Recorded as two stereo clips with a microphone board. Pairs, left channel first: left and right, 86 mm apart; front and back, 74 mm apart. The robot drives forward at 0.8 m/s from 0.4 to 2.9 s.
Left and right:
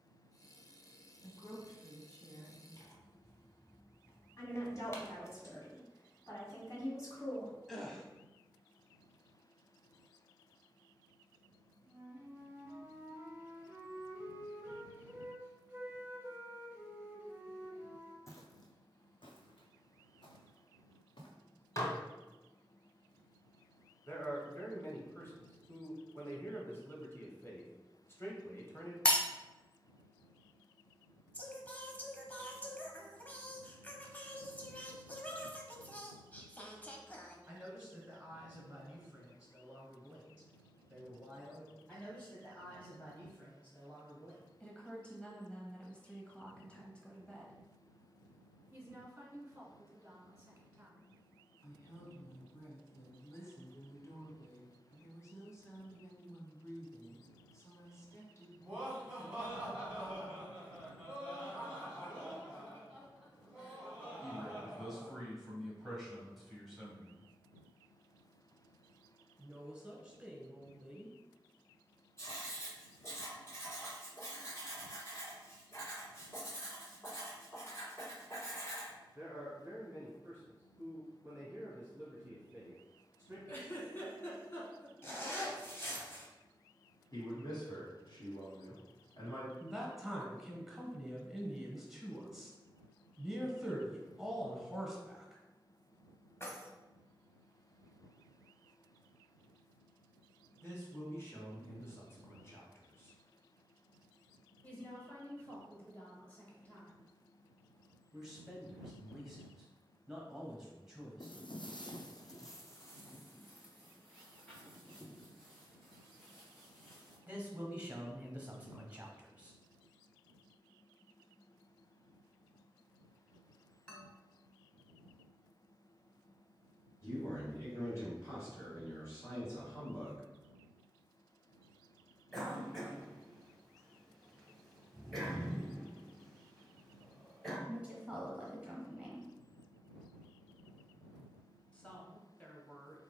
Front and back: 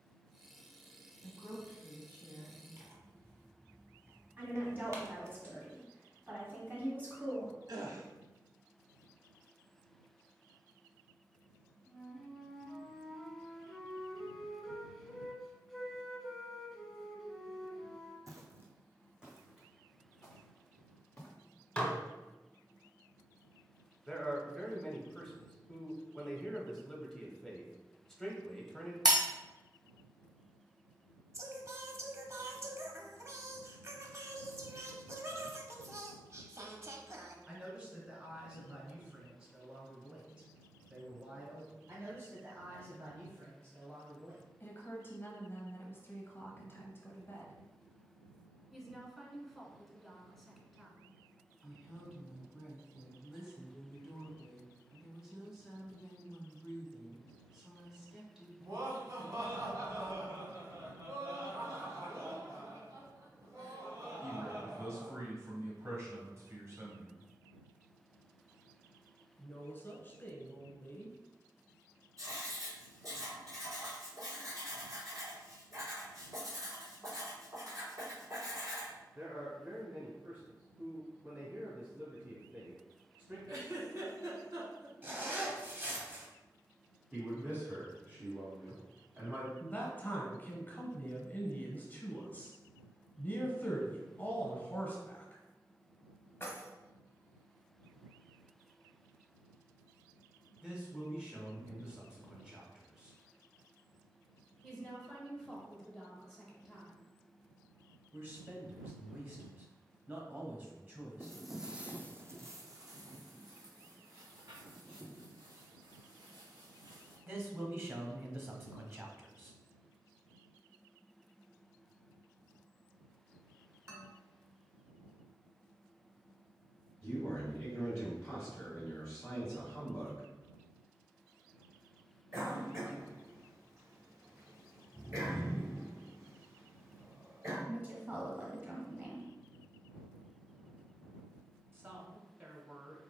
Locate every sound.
1.2 s a woman speaking: 100° left, 1.9 m; by 2.7 s 135° left, 2.5 m
2.8 s tearing paper: 130° left, 0.9 m; by 5.4 s 140° left, 1.0 m
4.4 s a woman speaking: 125° left, 2 m
7.7 s a gasp: 175° left, 0.7 m
11.9 s a flute: 95° right, 0.8 m
18.3 s footsteps: 145° left, 0.7 m; by 21.4 s 70° left, 1.9 m
21.8 s dishes clattering: 70° left, 0.8 m
24.1 s a man speaking: 85° left, 1.0 m
29.1 s breaking glass: 165° left, 0.8 m
31.3 s singing: 155° left, 0.6 m
37.5 s a man speaking: 145° right, 1.5 m
41.9 s a man speaking: 155° left, 1.1 m
44.6 s a woman speaking: 25° left, 1.0 m
48.7 s a woman speaking: 105° right, 1.0 m
51.6 s a woman speaking: 100° left, 1.3 m
58.6 s laughter: 165° right, 2 m
64.2 s a man speaking: 175° right, 1.7 m
69.4 s a woman speaking: 20° right, 1.0 m
72.2 s writing: 145° left, 2 m
79.2 s a man speaking: 150° right, 1.7 m
83.5 s a giggle: 150° left, 1.2 m
85.0 s a zipper: 130° left, 1.1 m
87.1 s a man speaking: 120° left, 1.6 m
89.6 s a man speaking: 10° right, 1.0 m
96.4 s keys jangling: 45° left, 0.9 m
100.6 s a man speaking: 110° left, 1.5 m
104.6 s a woman speaking: 90° left, 1.3 m
108.1 s a man speaking: 170° right, 1.4 m
111.2 s footsteps: 80° left, 0.6 m; by 117.2 s 175° left, 3 m
117.3 s a man speaking: 155° right, 1.1 m
123.9 s a man speaking: 160° left, 1.7 m
127.0 s a man speaking: 70° left, 1.5 m
132.3 s a cough: 175° left, 1.7 m
137.7 s a woman speaking: 145° right, 1.1 m
141.7 s a woman speaking: 150° left, 1.1 m